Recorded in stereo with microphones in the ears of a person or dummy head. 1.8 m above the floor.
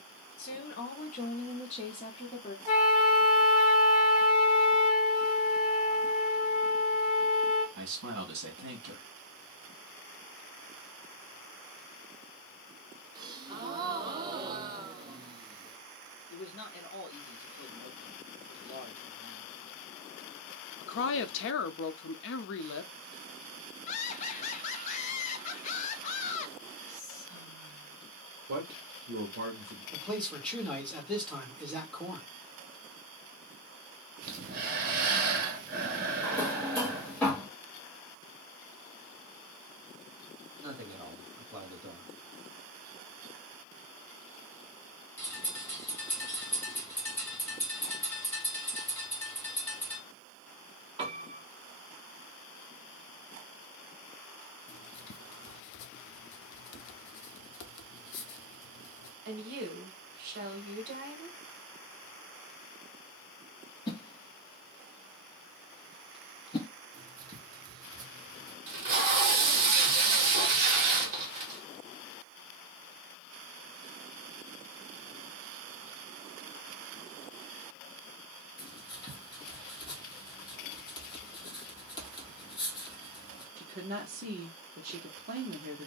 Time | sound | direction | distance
0.4 | a woman speaking | 55° left (ahead or behind) | 1.1 m
2.6 | a flute | 40° left (ahead or behind) | 1.8 m
7.8 | a man speaking | 55° right (ahead or behind) | 1.2 m
13.2 | a gasp | 25° right (ahead or behind) | 0.5 m
16.3 | a man speaking | 50° left (ahead or behind) | 1.0 m
20.8 | a woman speaking | 70° left (ahead or behind) | 0.6 m
23.9 | laughter | 40° left (ahead or behind) | 0.6 m
26.9 | whispering | 15° left (ahead or behind) | 1.5 m
28.5 | a man speaking | 60° right (ahead or behind) | 1.0 m
29.9 | a man speaking | 5° left (ahead or behind) | 1.7 m
34.2 | breathing | 50° right (ahead or behind) | 1.4 m
36.2 | a drawer | 5° left (ahead or behind) | 1.9 m
40.6 | a man speaking | 20° right (ahead or behind) | 1.7 m
45.2 | a bird | 10° left (ahead or behind) | 1.6 m
51.0 | a piano | 35° right (ahead or behind) | 0.8 m
54.7 | writing | 70° left (ahead or behind) | 0.6 m
59.2 | a woman speaking | 55° right (ahead or behind) | 1.0 m
63.9 | a whoosh | 25° left (ahead or behind) | 0.9 m
66.9 | writing | 25° right (ahead or behind) | 1.1 m
68.7 | tape being pulled | 40° right (ahead or behind) | 1.4 m
78.6 | writing | 20° left (ahead or behind) | 1.6 m
83.6 | a woman speaking | 40° right (ahead or behind) | 0.9 m